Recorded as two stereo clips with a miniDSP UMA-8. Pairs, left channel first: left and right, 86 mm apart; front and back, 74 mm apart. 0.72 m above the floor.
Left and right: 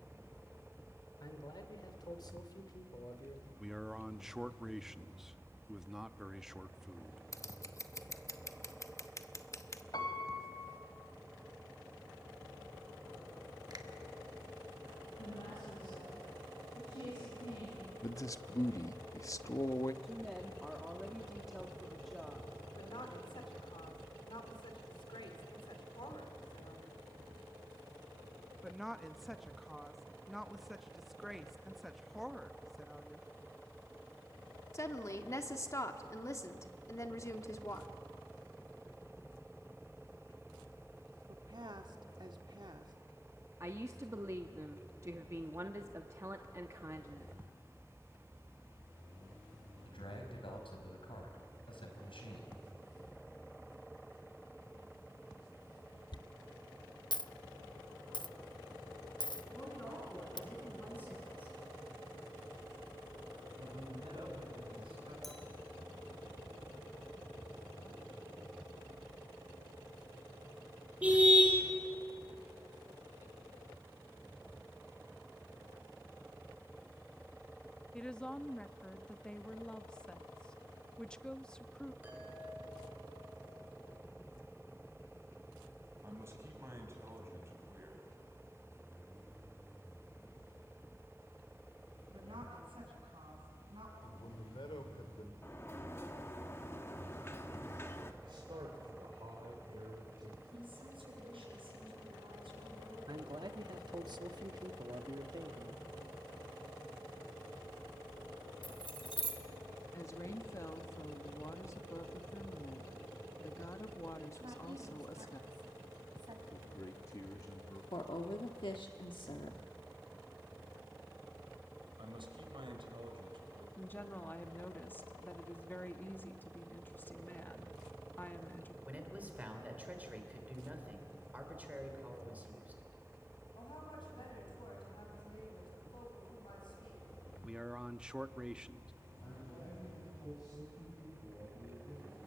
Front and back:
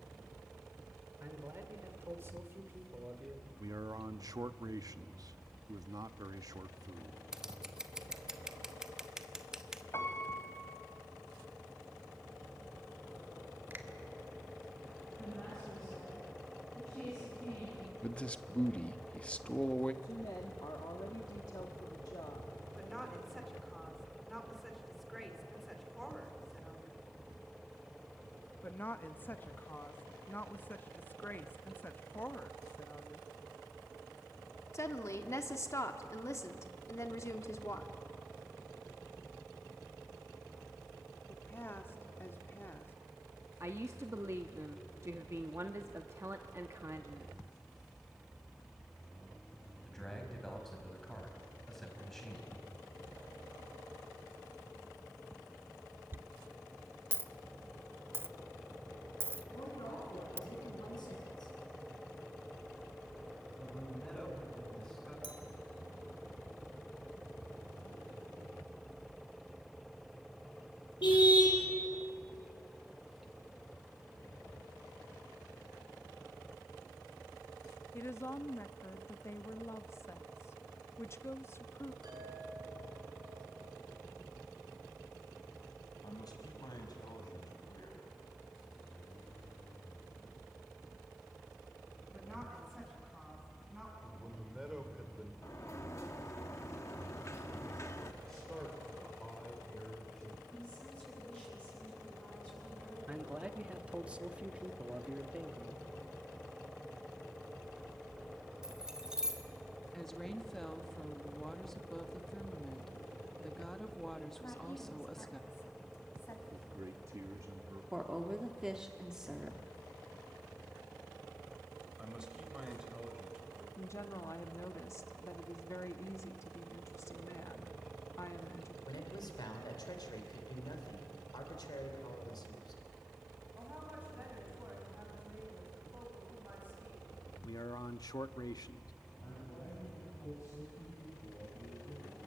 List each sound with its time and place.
1.2 s a man speaking: 125° left, 2.5 m
3.6 s a man speaking: 175° right, 0.7 m
7.3 s scissors: 105° left, 0.9 m
9.9 s a piano: 50° left, 1.9 m
13.7 s a finger snap: 125° right, 1.7 m
15.2 s a woman speaking: 80° left, 9.5 m
18.0 s a man speaking: 65° left, 0.7 m
20.0 s a woman speaking: straight ahead, 1.4 m
22.8 s a woman speaking: 90° left, 2.5 m
28.6 s a woman speaking: straight ahead, 0.8 m
34.7 s a woman speaking: 40° left, 1.5 m
41.3 s a woman speaking: 60° right, 1.3 m
43.6 s a woman speaking: 140° right, 0.9 m
49.9 s a man speaking: 85° left, 4.5 m
56.1 s a dropped coin: 120° left, 0.6 m
59.4 s a woman speaking: 20° left, 7.5 m
63.6 s a man speaking: 80° right, 8.5 m
65.2 s a clink: 5° left, 3 m
71.0 s a car horn: 15° right, 8 m
77.9 s a woman speaking: 20° left, 0.7 m
82.0 s a chime: 160° right, 4.5 m
86.0 s a man speaking: 30° right, 4.5 m
92.1 s a woman speaking: 90° right, 7 m
94.0 s a man speaking: 95° left, 3 m
95.4 s a sliding door: 35° left, 1.2 m
98.2 s a man speaking: 85° right, 3 m
100.5 s a woman speaking: 75° right, 8 m
103.1 s a man speaking: 110° right, 1.2 m
108.6 s keys jangling: 100° left, 2.5 m
109.9 s a woman speaking: 80° left, 1.3 m
114.4 s a woman speaking: 60° right, 4 m
116.5 s a man speaking: 135° left, 1.1 m
117.9 s a woman speaking: 100° left, 1.1 m
122.0 s a man speaking: 100° right, 4 m
123.8 s a woman speaking: 30° left, 1.4 m
128.8 s a man speaking: 20° right, 3.5 m
133.6 s a woman speaking: 115° left, 5 m
137.4 s a man speaking: 10° right, 0.8 m
139.2 s a man speaking: 45° left, 6 m